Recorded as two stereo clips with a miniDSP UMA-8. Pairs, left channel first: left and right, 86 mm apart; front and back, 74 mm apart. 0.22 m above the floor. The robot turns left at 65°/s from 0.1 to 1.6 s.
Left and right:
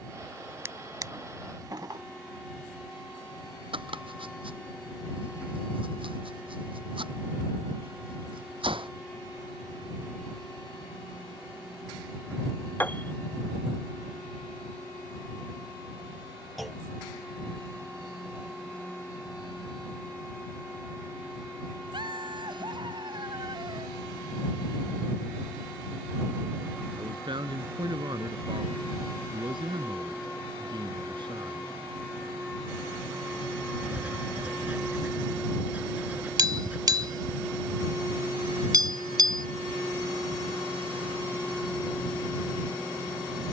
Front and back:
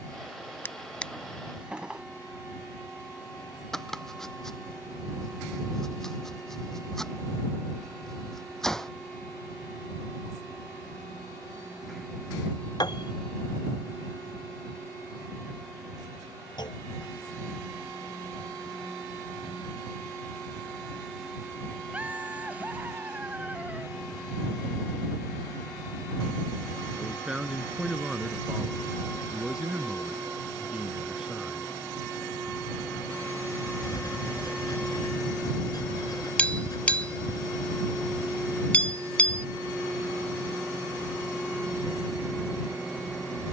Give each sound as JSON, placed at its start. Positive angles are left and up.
{"t": 0.7, "sound": "a drawer", "azimuth_deg": -45}
{"t": 3.7, "sound": "chopping", "azimuth_deg": -85}
{"t": 12.8, "sound": "a piano", "azimuth_deg": 20}
{"t": 16.6, "sound": "a clunk", "azimuth_deg": 0}
{"t": 21.9, "sound": "laughter", "azimuth_deg": -110}
{"t": 26.9, "sound": "a man speaking", "azimuth_deg": -100}
{"t": 33.8, "sound": "writing", "azimuth_deg": -20}
{"t": 36.4, "sound": "tapping", "azimuth_deg": -70}